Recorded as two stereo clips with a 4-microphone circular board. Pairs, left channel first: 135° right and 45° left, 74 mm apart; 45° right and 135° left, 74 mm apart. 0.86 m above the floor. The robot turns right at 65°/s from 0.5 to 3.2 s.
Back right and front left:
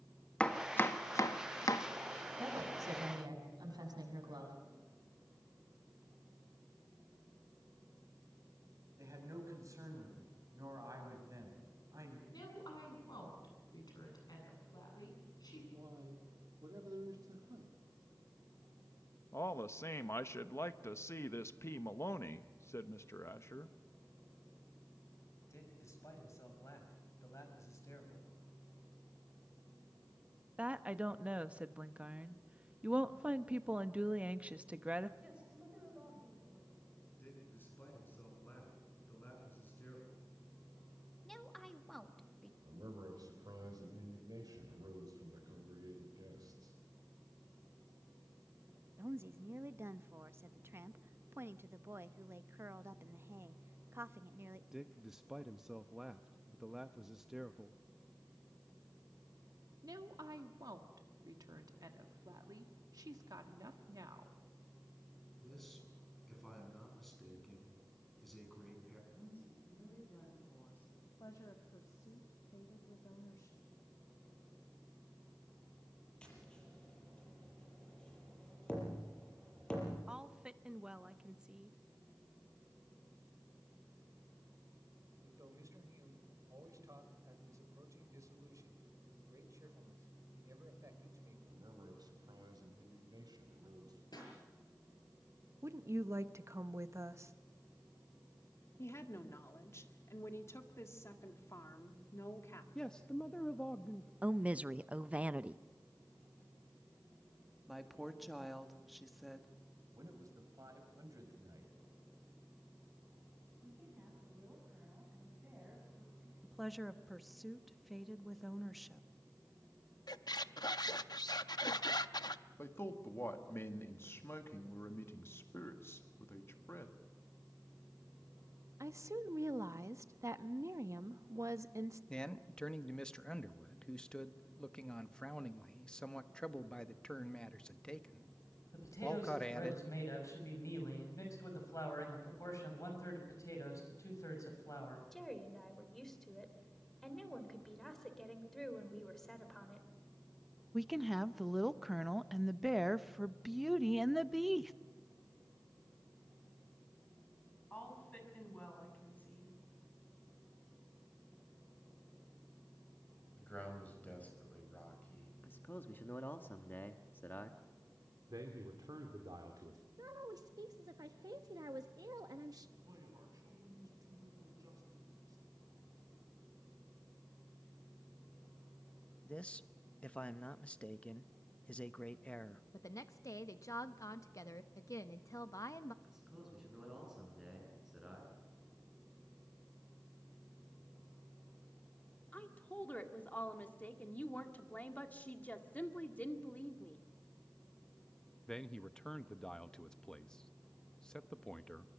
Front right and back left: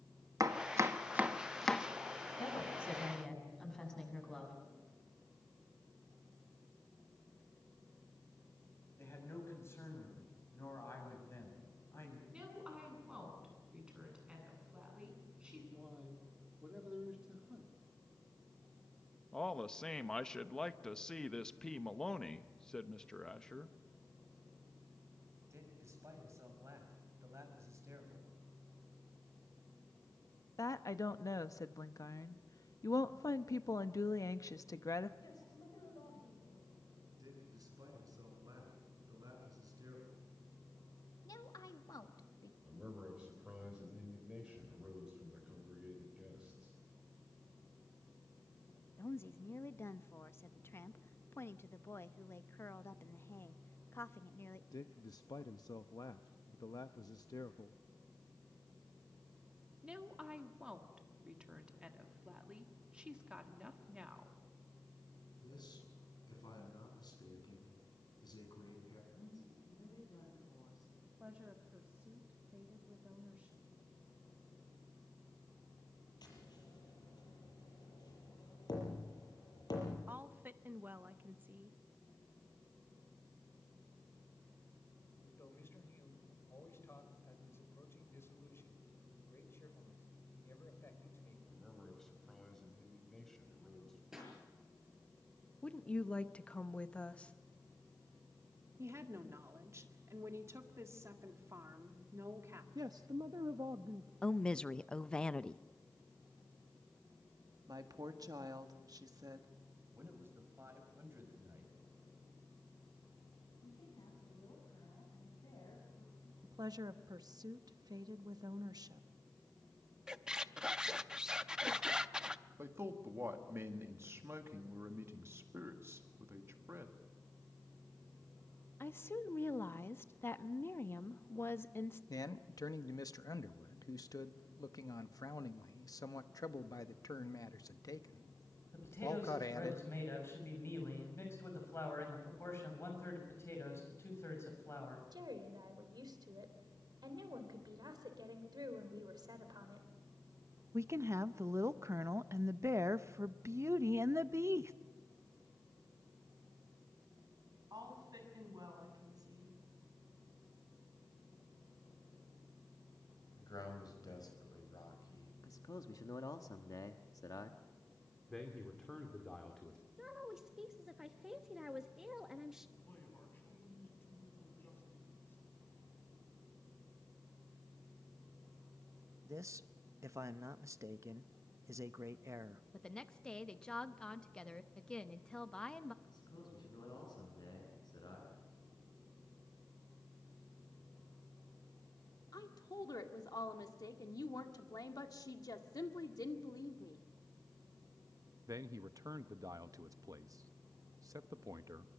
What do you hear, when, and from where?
0.4 s chopping: 155° left, 1.1 m; by 1.9 s 120° right, 1.1 m
2.4 s a woman speaking: 15° right, 8 m; by 4.5 s 35° left, 8 m
9.0 s a man speaking: 5° left, 7 m
12.3 s a woman speaking: 150° right, 9.5 m
15.7 s a man speaking: 60° left, 2 m
19.3 s a man speaking: 120° right, 1.0 m
25.5 s a man speaking: 175° right, 5.5 m
30.6 s a woman speaking: 25° right, 0.9 m
35.2 s a man speaking: 30° right, 5.5 m
37.2 s a man speaking: 165° left, 8 m
41.2 s a woman speaking: 50° right, 1.8 m
42.6 s a man speaking: 60° left, 4 m
49.0 s a woman speaking: straight ahead, 0.8 m
54.7 s a man speaking: 35° right, 0.6 m
59.8 s a woman speaking: 60° left, 1.6 m
65.4 s a man speaking: 45° right, 7.5 m
69.1 s a woman speaking: 75° right, 10 m
71.0 s a woman speaking: 160° right, 1.8 m
76.2 s tapping: 60° right, 6 m
80.1 s a woman speaking: 110° left, 0.8 m
85.2 s a man speaking: 10° left, 3.5 m
91.5 s a man speaking: 40° left, 5 m
94.1 s a pop: 140° right, 7.5 m
95.6 s a woman speaking: 20° left, 1.1 m
98.8 s a woman speaking: straight behind, 2.0 m
102.8 s a man speaking: 150° left, 0.7 m
104.2 s a woman speaking: 10° left, 0.6 m
107.7 s a woman speaking: 135° left, 1.8 m
109.9 s a man speaking: 80° left, 4.5 m
113.6 s a woman speaking: 30° right, 6.5 m
116.4 s a woman speaking: 135° left, 0.9 m
120.1 s a squeak: 145° right, 0.6 m
122.6 s a man speaking: straight behind, 1.8 m
128.8 s a woman speaking: 5° left, 0.9 m
132.1 s a man speaking: 60° right, 1.0 m
138.7 s a man speaking: 95° right, 6.5 m
145.1 s a woman speaking: 140° left, 3.5 m
150.7 s a woman speaking: 135° left, 0.6 m
157.7 s a woman speaking: 160° left, 7 m
163.4 s a man speaking: 65° right, 5.5 m
165.4 s a man speaking: 75° right, 1.1 m
168.3 s a man speaking: 35° left, 2.5 m
170.0 s a woman speaking: 55° left, 0.9 m
172.8 s a man speaking: 15° left, 7.5 m
179.2 s a man speaking: 160° left, 0.8 m
182.7 s a woman speaking: 120° right, 0.9 m
186.0 s a man speaking: 35° right, 10 m
192.3 s a woman speaking: 70° right, 1.8 m
198.5 s a man speaking: 150° left, 0.8 m